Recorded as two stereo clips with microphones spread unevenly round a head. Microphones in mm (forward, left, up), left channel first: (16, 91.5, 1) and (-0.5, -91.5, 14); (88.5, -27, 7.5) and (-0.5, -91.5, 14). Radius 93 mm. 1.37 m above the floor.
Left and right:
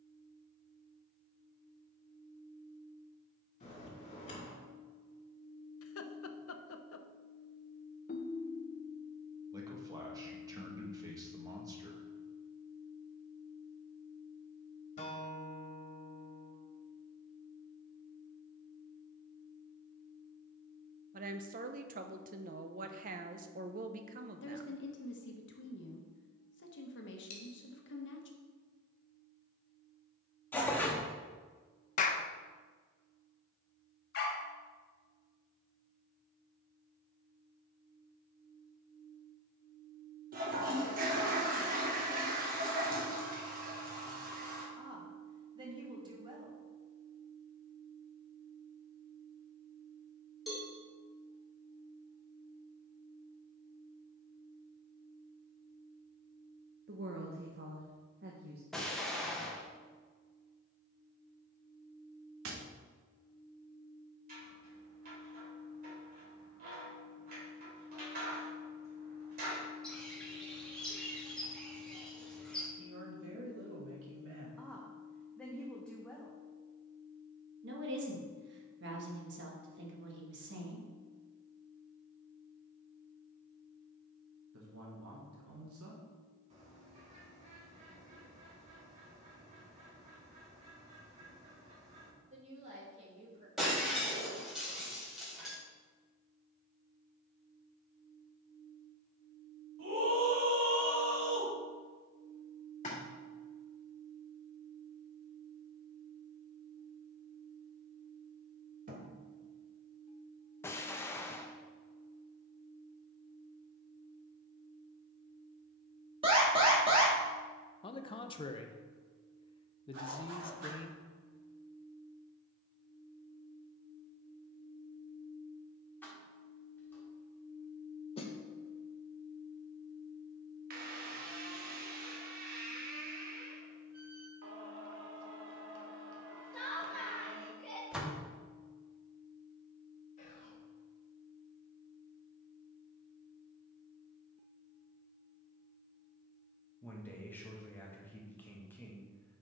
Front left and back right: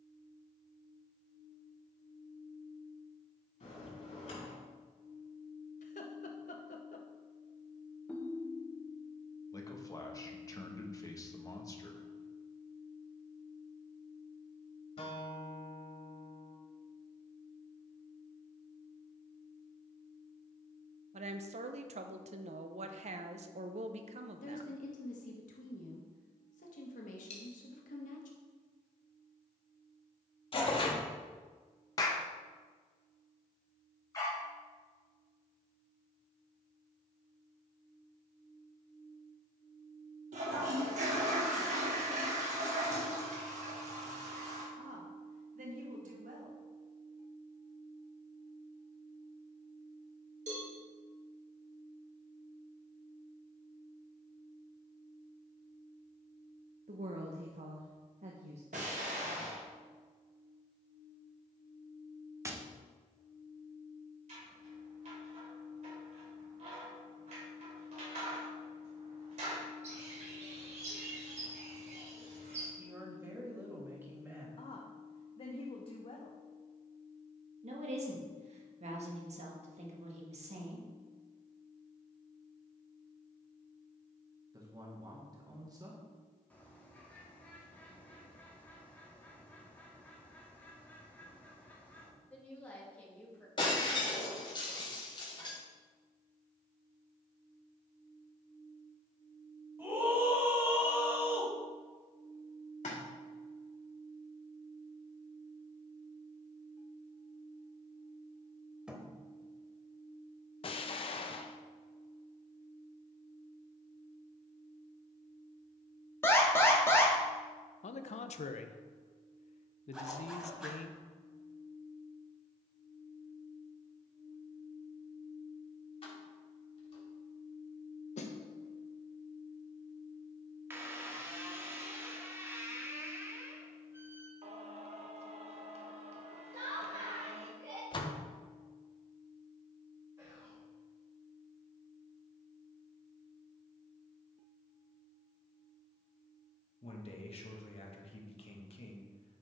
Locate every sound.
3.6 s a bell: 35° left, 3 m
5.8 s laughter: 75° left, 0.7 m
8.1 s a ringtone: 120° left, 0.6 m
9.5 s a man speaking: 25° right, 1.4 m
15.0 s a guitar: 40° left, 1.6 m
21.1 s a woman speaking: 140° right, 0.6 m
24.4 s a woman speaking: 55° left, 1.2 m
27.3 s a dropped coin: 45° left, 1.9 m
30.5 s tearing paper: 5° left, 1.2 m
32.0 s a clap: 80° left, 0.6 m
34.1 s a dog barking: 100° left, 1.0 m
40.3 s a toilet flushing: 140° right, 1.7 m
44.8 s a woman speaking: 165° right, 1.6 m
50.5 s a cowbell: 175° left, 2.0 m
56.9 s a woman speaking: 135° right, 0.9 m
58.7 s an explosion: 175° left, 1.1 m
62.5 s tapping: 80° right, 1.2 m
64.3 s scissors: 140° right, 3 m
69.8 s a bird: 175° left, 1.5 m
72.8 s a woman speaking: 75° right, 3 m
74.6 s a woman speaking: straight ahead, 0.9 m
77.6 s a woman speaking: 125° right, 1.7 m
84.5 s a man speaking: 85° right, 1.7 m
86.5 s a bird: 40° right, 2.5 m
92.2 s a woman speaking: 40° right, 2.5 m
93.6 s breaking glass: 10° right, 3 m
99.8 s a scream: 75° right, 3.5 m
102.8 s a splash: 30° left, 2.5 m
108.9 s a thud: 65° right, 1.7 m
110.6 s an explosion: 5° left, 0.7 m
116.2 s an alarm: 35° right, 1.8 m
117.8 s a man speaking: 20° left, 0.6 m
119.9 s a zipper: 60° right, 3.5 m
126.0 s keys jangling: 5° left, 2 m
128.2 s a snare drum: 25° left, 0.9 m
130.7 s a squeak: 85° right, 1.2 m
134.4 s singing: 120° right, 1.1 m
136.5 s laughter: 170° left, 2.5 m
137.9 s a door slam: 10° right, 1.0 m
140.2 s whispering: 140° left, 1.7 m
146.8 s a man speaking: 5° left, 1.5 m